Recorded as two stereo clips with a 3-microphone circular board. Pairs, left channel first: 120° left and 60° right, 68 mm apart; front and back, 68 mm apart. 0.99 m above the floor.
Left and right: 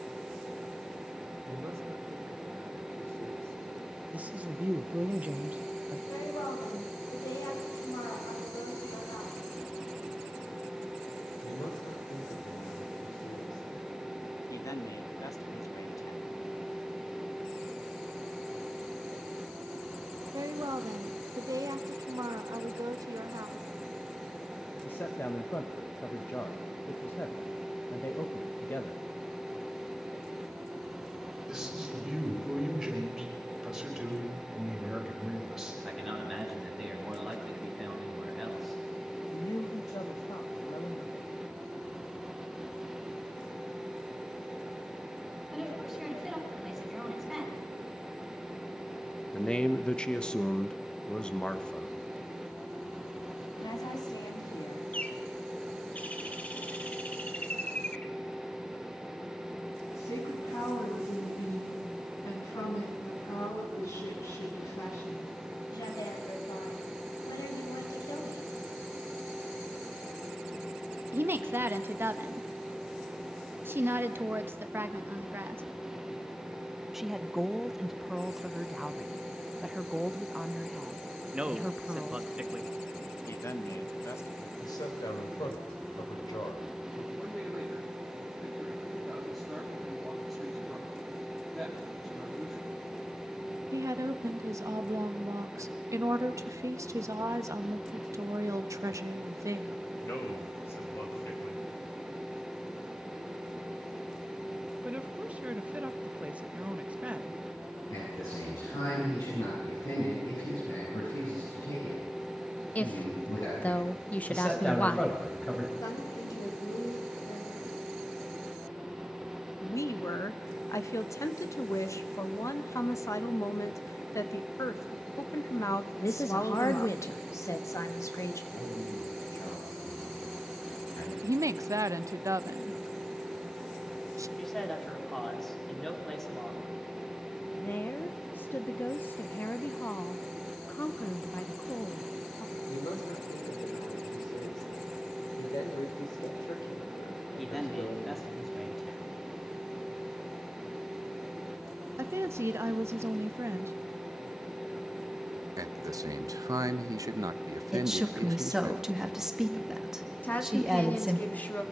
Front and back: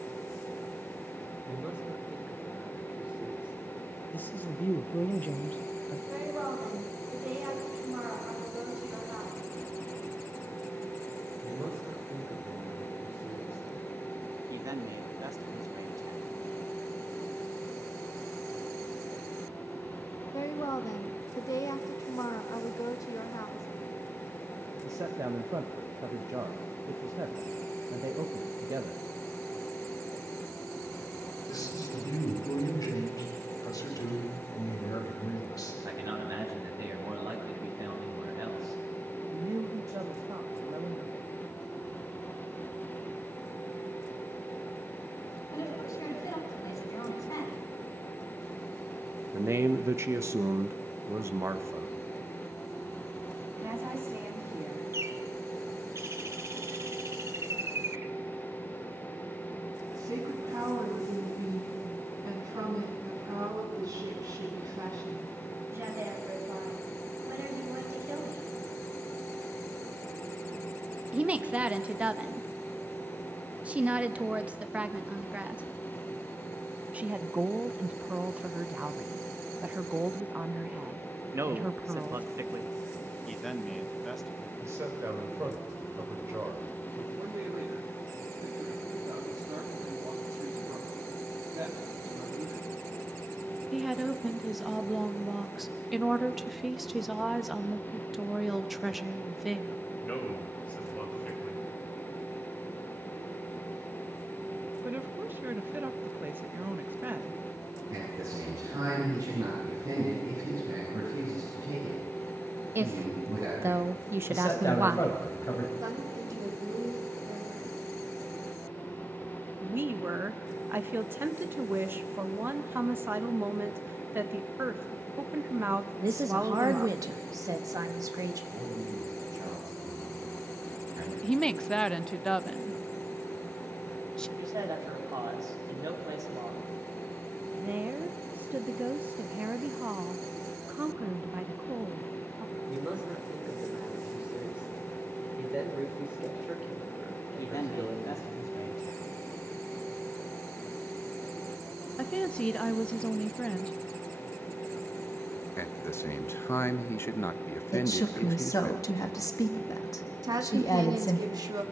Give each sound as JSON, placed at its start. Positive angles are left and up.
{"t": 1.5, "sound": "a man speaking", "azimuth_deg": -110, "distance_m": 3.0}
{"t": 4.1, "sound": "a man speaking", "azimuth_deg": -20, "distance_m": 0.9}
{"t": 6.1, "sound": "a woman speaking", "azimuth_deg": 110, "distance_m": 6.5}
{"t": 11.4, "sound": "a man speaking", "azimuth_deg": 130, "distance_m": 4.0}
{"t": 14.5, "sound": "a man speaking", "azimuth_deg": 155, "distance_m": 1.3}
{"t": 20.3, "sound": "a woman speaking", "azimuth_deg": -35, "distance_m": 1.2}
{"t": 24.8, "sound": "a man speaking", "azimuth_deg": 170, "distance_m": 1.0}
{"t": 31.5, "sound": "a man speaking", "azimuth_deg": 25, "distance_m": 5.5}
{"t": 35.8, "sound": "a man speaking", "azimuth_deg": -150, "distance_m": 6.0}
{"t": 39.3, "sound": "a man speaking", "azimuth_deg": 145, "distance_m": 1.3}
{"t": 45.5, "sound": "a woman speaking", "azimuth_deg": 30, "distance_m": 8.0}
{"t": 49.3, "sound": "a man speaking", "azimuth_deg": -170, "distance_m": 1.1}
{"t": 53.6, "sound": "a woman speaking", "azimuth_deg": 125, "distance_m": 3.0}
{"t": 54.9, "sound": "a bird", "azimuth_deg": 180, "distance_m": 1.0}
{"t": 59.9, "sound": "a woman speaking", "azimuth_deg": 155, "distance_m": 9.0}
{"t": 65.7, "sound": "a woman speaking", "azimuth_deg": 130, "distance_m": 5.5}
{"t": 71.1, "sound": "a woman speaking", "azimuth_deg": -115, "distance_m": 1.2}
{"t": 76.9, "sound": "a woman speaking", "azimuth_deg": -145, "distance_m": 0.5}
{"t": 81.3, "sound": "a man speaking", "azimuth_deg": -135, "distance_m": 1.1}
{"t": 83.3, "sound": "a man speaking", "azimuth_deg": 85, "distance_m": 1.2}
{"t": 84.6, "sound": "a man speaking", "azimuth_deg": 135, "distance_m": 4.5}
{"t": 87.2, "sound": "a man speaking", "azimuth_deg": -150, "distance_m": 2.5}
{"t": 93.7, "sound": "a woman speaking", "azimuth_deg": -95, "distance_m": 1.4}
{"t": 100.0, "sound": "a man speaking", "azimuth_deg": 65, "distance_m": 4.5}
{"t": 104.8, "sound": "a woman speaking", "azimuth_deg": -125, "distance_m": 1.2}
{"t": 107.9, "sound": "a man speaking", "azimuth_deg": 140, "distance_m": 9.5}
{"t": 112.8, "sound": "a woman speaking", "azimuth_deg": 170, "distance_m": 0.7}
{"t": 114.3, "sound": "a man speaking", "azimuth_deg": 45, "distance_m": 6.0}
{"t": 115.8, "sound": "a woman speaking", "azimuth_deg": 150, "distance_m": 4.5}
{"t": 119.6, "sound": "a woman speaking", "azimuth_deg": 135, "distance_m": 1.1}
{"t": 126.0, "sound": "a woman speaking", "azimuth_deg": 155, "distance_m": 1.5}
{"t": 128.5, "sound": "a man speaking", "azimuth_deg": 155, "distance_m": 7.5}
{"t": 131.2, "sound": "a woman speaking", "azimuth_deg": -75, "distance_m": 0.5}
{"t": 134.4, "sound": "a man speaking", "azimuth_deg": -155, "distance_m": 3.5}
{"t": 137.6, "sound": "a woman speaking", "azimuth_deg": 150, "distance_m": 0.6}
{"t": 142.7, "sound": "a man speaking", "azimuth_deg": 110, "distance_m": 4.0}
{"t": 147.4, "sound": "a man speaking", "azimuth_deg": 30, "distance_m": 2.5}
{"t": 152.0, "sound": "a woman speaking", "azimuth_deg": -65, "distance_m": 0.7}
{"t": 155.6, "sound": "a man speaking", "azimuth_deg": -45, "distance_m": 0.7}
{"t": 157.7, "sound": "a woman speaking", "azimuth_deg": 20, "distance_m": 1.9}
{"t": 160.2, "sound": "a woman speaking", "azimuth_deg": -175, "distance_m": 1.8}